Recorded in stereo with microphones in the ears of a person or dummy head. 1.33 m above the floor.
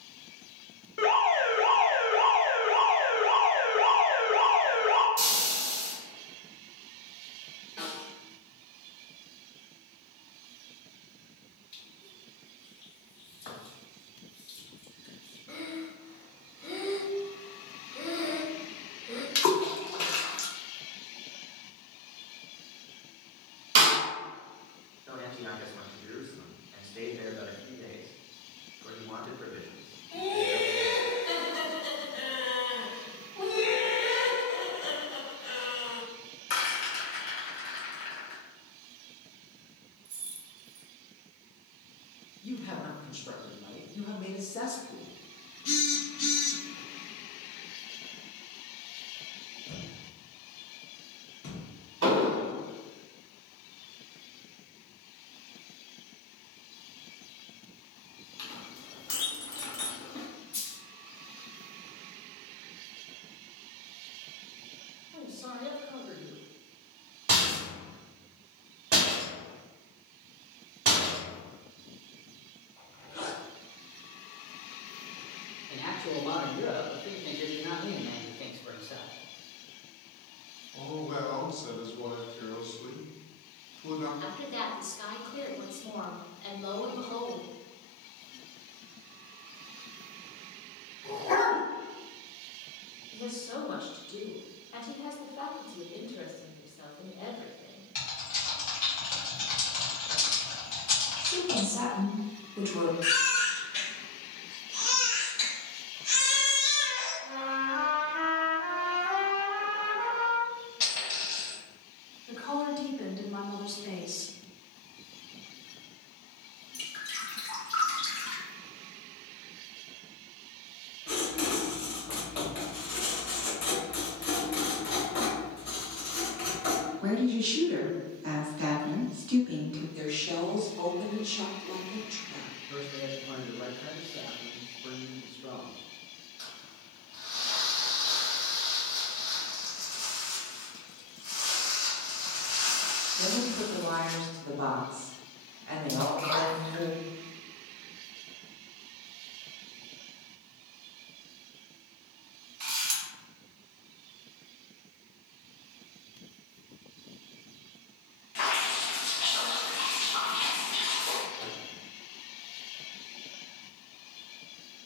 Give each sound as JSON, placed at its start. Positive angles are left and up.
{"t": 1.0, "sound": "an alarm", "side_deg": 45, "distance_m": 0.5}
{"t": 5.2, "sound": "frying", "side_deg": -70, "distance_m": 0.8}
{"t": 7.8, "sound": "a snare drum", "side_deg": 5, "distance_m": 1.2}
{"t": 11.7, "sound": "crushing", "side_deg": 55, "distance_m": 1.8}
{"t": 15.5, "sound": "breathing", "side_deg": 15, "distance_m": 0.5}
{"t": 19.4, "sound": "a splash", "side_deg": 60, "distance_m": 0.7}
{"t": 23.8, "sound": "a door slam", "side_deg": -60, "distance_m": 0.6}
{"t": 25.1, "sound": "a man speaking", "side_deg": -10, "distance_m": 1.0}
{"t": 30.1, "sound": "laughter", "side_deg": 55, "distance_m": 1.6}
{"t": 36.5, "sound": "a rattle", "side_deg": 40, "distance_m": 0.6}
{"t": 40.0, "sound": "keys jangling", "side_deg": -70, "distance_m": 0.6}
{"t": 42.4, "sound": "a man speaking", "side_deg": 25, "distance_m": 0.8}
{"t": 45.6, "sound": "a phone buzzing", "side_deg": 65, "distance_m": 1.3}
{"t": 49.7, "sound": "a thud", "side_deg": 60, "distance_m": 1.1}
{"t": 52.0, "sound": "an explosion", "side_deg": -65, "distance_m": 0.8}
{"t": 58.4, "sound": "a clink", "side_deg": 20, "distance_m": 0.9}
{"t": 60.5, "sound": "a dropped coin", "side_deg": 40, "distance_m": 1.7}
{"t": 65.1, "sound": "a man speaking", "side_deg": -20, "distance_m": 0.7}
{"t": 67.3, "sound": "a rattle", "side_deg": -55, "distance_m": 0.8}
{"t": 72.8, "sound": "a zipper", "side_deg": 15, "distance_m": 1.2}
{"t": 75.7, "sound": "a man speaking", "side_deg": 30, "distance_m": 0.9}
{"t": 80.7, "sound": "a man speaking", "side_deg": 55, "distance_m": 1.0}
{"t": 84.2, "sound": "a woman speaking", "side_deg": 45, "distance_m": 1.1}
{"t": 91.0, "sound": "a dog barking", "side_deg": 45, "distance_m": 1.8}
{"t": 93.1, "sound": "a woman speaking", "side_deg": 40, "distance_m": 0.9}
{"t": 98.0, "sound": "typing on a keyboard", "side_deg": 50, "distance_m": 0.8}
{"t": 101.2, "sound": "a woman speaking", "side_deg": -15, "distance_m": 0.7}
{"t": 103.0, "sound": "a baby crying", "side_deg": 50, "distance_m": 1.7}
{"t": 107.2, "sound": "a trumpet", "side_deg": -40, "distance_m": 0.6}
{"t": 110.8, "sound": "a dropped coin", "side_deg": 50, "distance_m": 1.5}
{"t": 112.3, "sound": "a woman speaking", "side_deg": 60, "distance_m": 1.7}
{"t": 116.7, "sound": "dripping", "side_deg": 50, "distance_m": 1.7}
{"t": 121.1, "sound": "writing", "side_deg": 55, "distance_m": 1.5}
{"t": 127.0, "sound": "a woman speaking", "side_deg": -70, "distance_m": 0.8}
{"t": 129.9, "sound": "a woman speaking", "side_deg": 50, "distance_m": 1.6}
{"t": 132.7, "sound": "a man speaking", "side_deg": 60, "distance_m": 0.8}
{"t": 136.4, "sound": "crumpling", "side_deg": 50, "distance_m": 1.9}
{"t": 143.2, "sound": "a woman speaking", "side_deg": -55, "distance_m": 0.8}
{"t": 145.9, "sound": "a splash", "side_deg": -10, "distance_m": 0.5}
{"t": 152.6, "sound": "a camera shutter", "side_deg": -50, "distance_m": 0.6}
{"t": 158.3, "sound": "dripping", "side_deg": 45, "distance_m": 0.6}
{"t": 161.3, "sound": "a microwave", "side_deg": 25, "distance_m": 0.7}